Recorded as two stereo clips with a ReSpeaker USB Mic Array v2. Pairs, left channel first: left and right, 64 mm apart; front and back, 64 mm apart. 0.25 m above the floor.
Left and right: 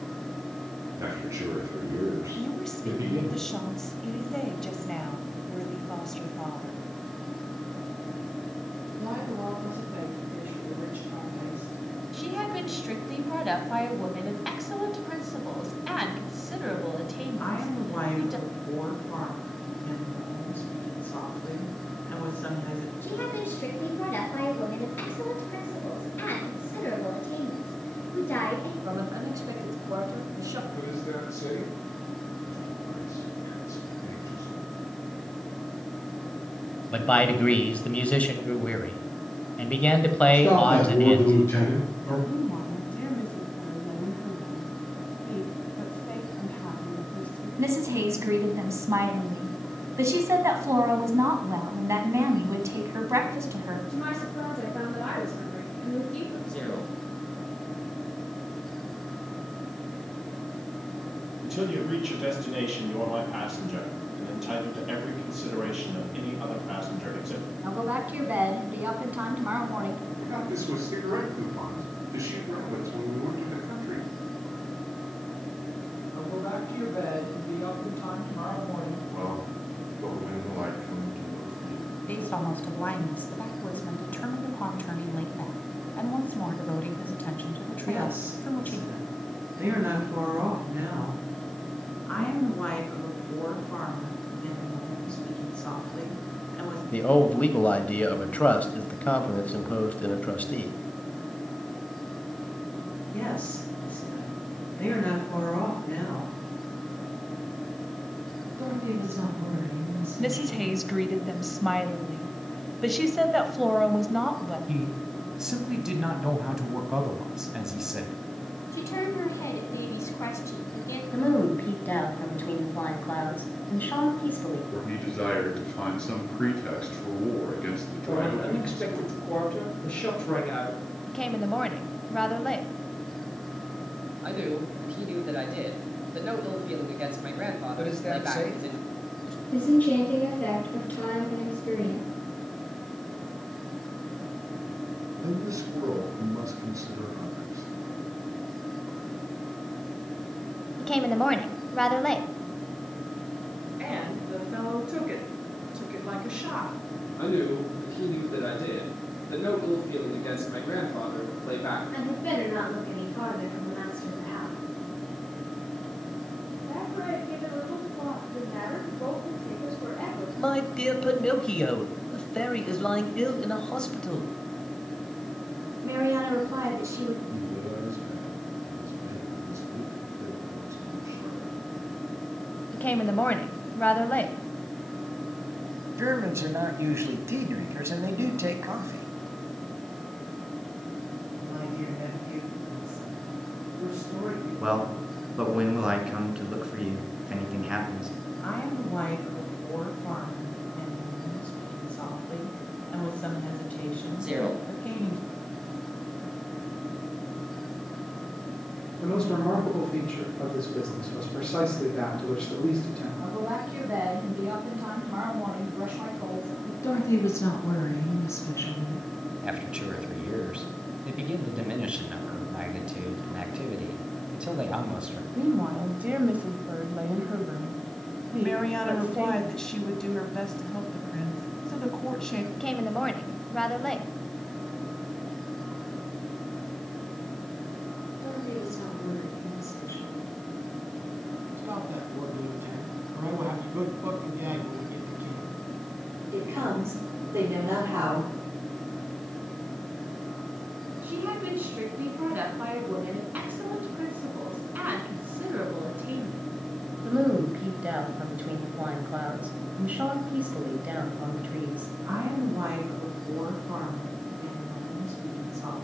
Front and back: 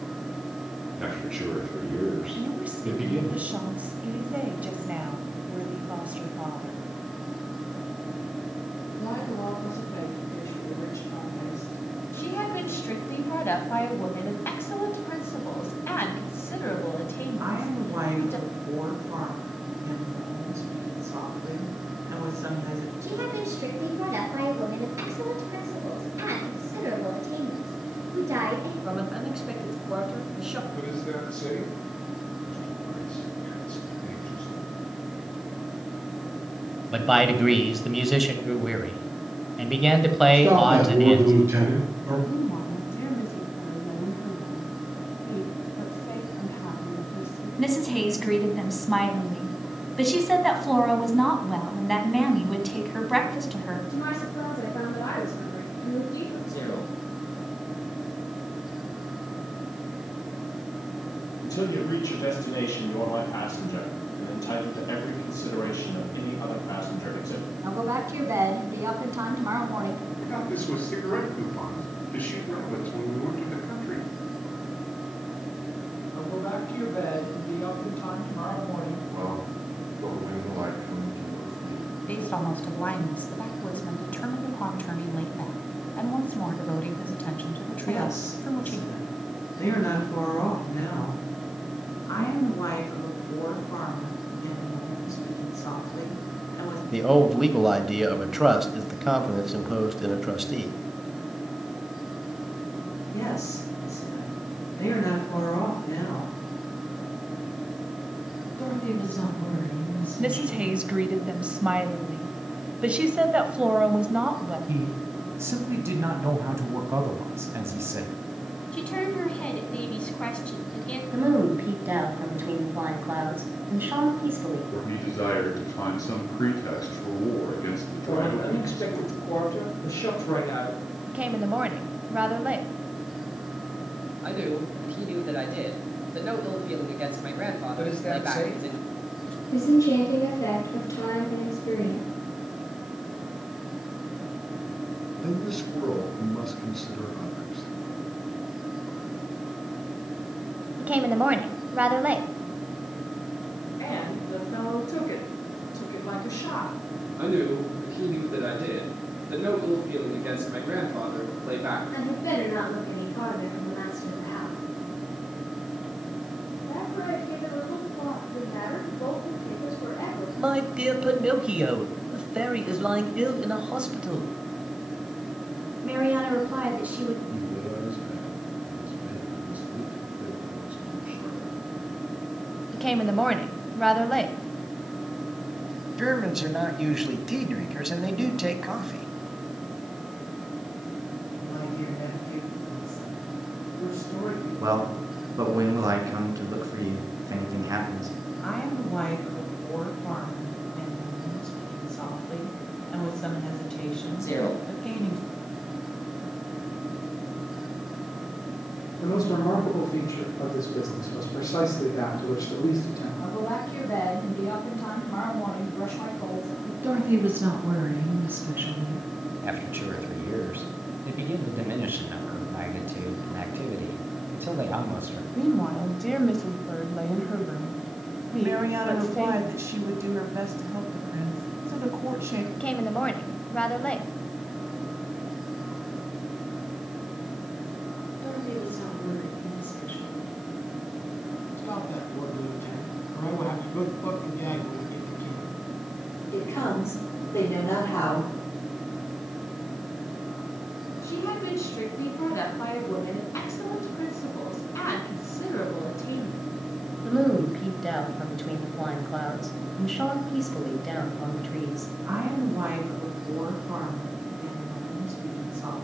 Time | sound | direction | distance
1.0 | a man speaking | 105° right | 2.5 m
2.3 | a woman speaking | 160° left | 1.4 m
9.0 | a woman speaking | 30° right | 7 m
12.1 | a woman speaking | 5° right | 1.9 m
17.4 | a woman speaking | 150° left | 4 m
23.0 | a woman speaking | 145° left | 4 m
28.8 | a woman speaking | 100° right | 2.5 m
30.7 | a man speaking | 65° left | 1.9 m
36.9 | a man speaking | 95° left | 1.2 m
40.3 | a man speaking | 135° left | 3.5 m
42.3 | a woman speaking | 30° left | 2.0 m
47.6 | a woman speaking | 90° right | 1.8 m
53.9 | a woman speaking | 10° left | 7.5 m
56.5 | a man speaking | 20° left | 3 m
61.4 | a man speaking | 5° right | 7 m
67.6 | a woman speaking | 150° right | 2.0 m
70.2 | a man speaking | 60° right | 5 m
76.1 | a woman speaking | 50° left | 2.5 m
79.1 | a man speaking | 160° right | 5 m
82.1 | a woman speaking | 50° left | 1.4 m
87.8 | a woman speaking | 35° right | 4.5 m
92.1 | a woman speaking | 20° left | 3.5 m
96.9 | a man speaking | 100° left | 1.1 m
103.1 | a woman speaking | 25° left | 5 m
108.6 | a woman speaking | 55° right | 2 m
110.2 | a woman speaking | straight behind | 0.9 m
114.7 | a man speaking | 170° right | 1.3 m
118.7 | a woman speaking | 65° left | 1.6 m
121.1 | a woman speaking | 140° left | 2 m
124.7 | a man speaking | 15° left | 4 m
128.1 | a woman speaking | 15° left | 4 m
131.1 | a woman speaking | 155° left | 1.0 m
134.2 | a man speaking | 140° right | 1.7 m
137.8 | a man speaking | 30° left | 1.4 m
139.5 | a woman speaking | 25° left | 7.5 m
145.2 | a man speaking | 85° right | 2 m
150.8 | a woman speaking | 160° left | 1.0 m
153.8 | a woman speaking | 15° right | 4 m
157.2 | a man speaking | 135° left | 3 m
161.9 | a woman speaking | 35° left | 5.5 m
166.7 | a woman speaking | 15° left | 7 m
170.4 | a man speaking | 140° left | 1.1 m
175.8 | a woman speaking | 120° right | 2.5 m
177.3 | a man speaking | 115° right | 3 m
182.7 | a woman speaking | 80° left | 1.0 m
186.0 | a man speaking | 100° right | 1.3 m
191.4 | a man speaking | 35° right | 4 m
194.6 | a man speaking | 165° right | 2.5 m
198.4 | a woman speaking | 60° left | 1.7 m
204.2 | a man speaking | 20° right | 2.5 m
209.0 | a man speaking | 15° left | 7 m
213.2 | a woman speaking | 35° right | 1.9 m
216.8 | a woman speaking | 125° left | 2.5 m
219.4 | a man speaking | 155° right | 1.3 m
225.3 | a woman speaking | 80° right | 1.2 m
228.4 | a woman speaking | 165° left | 1.6 m
232.5 | a woman speaking | 25° left | 0.9 m
238.2 | a woman speaking | 60° left | 3.5 m
241.6 | a man speaking | 45° right | 1.8 m
246.3 | a woman speaking | 40° right | 6.5 m
251.0 | a woman speaking | 35° right | 2.5 m
257.1 | a woman speaking | 85° right | 1.4 m
262.0 | a woman speaking | 125° right | 4 m